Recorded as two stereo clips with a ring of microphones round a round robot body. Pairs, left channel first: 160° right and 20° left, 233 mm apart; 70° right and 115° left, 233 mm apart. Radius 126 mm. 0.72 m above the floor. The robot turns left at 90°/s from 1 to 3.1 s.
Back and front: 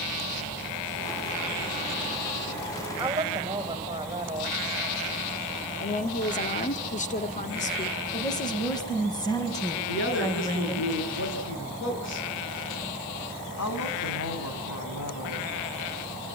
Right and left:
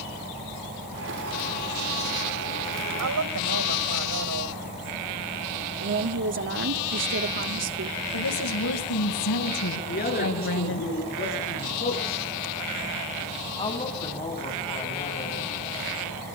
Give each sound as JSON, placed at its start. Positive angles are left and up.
{"t": 3.0, "sound": "a woman speaking", "azimuth_deg": 110, "distance_m": 4.0}
{"t": 5.8, "sound": "a woman speaking", "azimuth_deg": 145, "distance_m": 2.0}
{"t": 8.1, "sound": "a woman speaking", "azimuth_deg": -85, "distance_m": 4.5}
{"t": 9.9, "sound": "a woman speaking", "azimuth_deg": -120, "distance_m": 9.5}
{"t": 13.6, "sound": "a woman speaking", "azimuth_deg": -135, "distance_m": 5.5}